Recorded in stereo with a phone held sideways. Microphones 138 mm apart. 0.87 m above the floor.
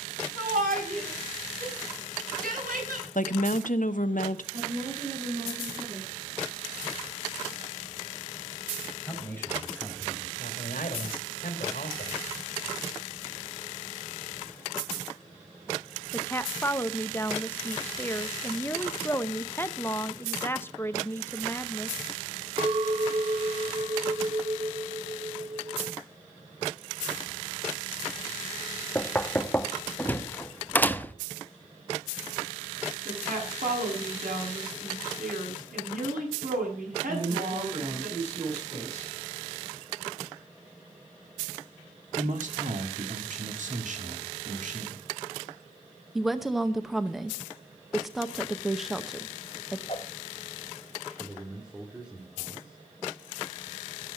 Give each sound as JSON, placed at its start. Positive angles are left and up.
{"t": 0.3, "sound": "a shout", "side_deg": -85, "distance_m": 7.5}
{"t": 3.1, "sound": "a woman speaking", "side_deg": 70, "distance_m": 0.8}
{"t": 4.5, "sound": "a woman speaking", "side_deg": -75, "distance_m": 9.0}
{"t": 9.0, "sound": "a man speaking", "side_deg": 15, "distance_m": 5.0}
{"t": 10.4, "sound": "a man speaking", "side_deg": 75, "distance_m": 3.0}
{"t": 16.1, "sound": "a woman speaking", "side_deg": 15, "distance_m": 0.5}
{"t": 22.6, "sound": "a clink", "side_deg": -45, "distance_m": 1.3}
{"t": 28.9, "sound": "knocking", "side_deg": 15, "distance_m": 0.6}
{"t": 33.0, "sound": "a woman speaking", "side_deg": -80, "distance_m": 8.5}
{"t": 37.1, "sound": "a woman speaking", "side_deg": -50, "distance_m": 8.5}
{"t": 42.2, "sound": "a man speaking", "side_deg": -65, "distance_m": 2.0}
{"t": 46.1, "sound": "a woman speaking", "side_deg": 0, "distance_m": 0.9}
{"t": 49.9, "sound": "a whoosh", "side_deg": 45, "distance_m": 1.3}
{"t": 51.2, "sound": "a man speaking", "side_deg": -5, "distance_m": 2.5}